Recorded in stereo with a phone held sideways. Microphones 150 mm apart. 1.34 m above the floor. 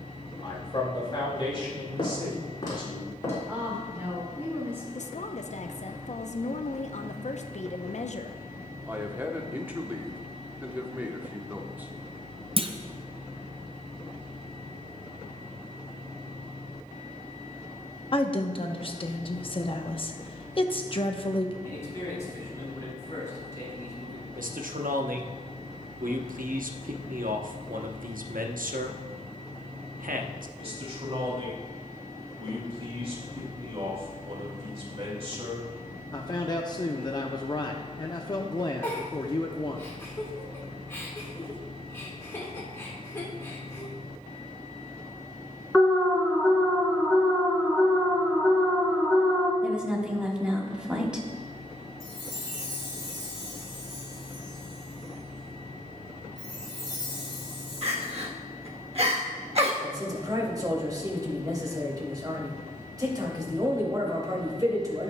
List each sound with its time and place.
0.4 s a man speaking: 35° left (ahead or behind), 2.5 m
2.0 s footsteps: 35° left (ahead or behind), 4 m; by 3.4 s 20° left (ahead or behind), 4.5 m
3.5 s a woman speaking: 15° right (ahead or behind), 4 m
4.9 s a woman speaking: 50° left (ahead or behind), 0.6 m
8.9 s a man speaking: 10° right (ahead or behind), 0.9 m
12.6 s a clunk: 40° right (ahead or behind), 0.6 m
18.1 s a woman speaking: 35° left (ahead or behind), 0.8 m
21.6 s a man speaking: 20° left (ahead or behind), 3.5 m
24.4 s a man speaking: 70° right (ahead or behind), 0.8 m
30.6 s a man speaking: 40° right (ahead or behind), 2.5 m
36.1 s a man speaking: 30° left (ahead or behind), 0.6 m
38.8 s a giggle: 15° left (ahead or behind), 1.9 m
45.7 s an alarm: 5° left (ahead or behind), 1.3 m
49.6 s a woman speaking: 5° right (ahead or behind), 1.5 m
52.0 s a chime: 40° left (ahead or behind), 4 m
57.8 s crying: 45° right (ahead or behind), 1.2 m
59.8 s a man speaking: 25° right (ahead or behind), 2.5 m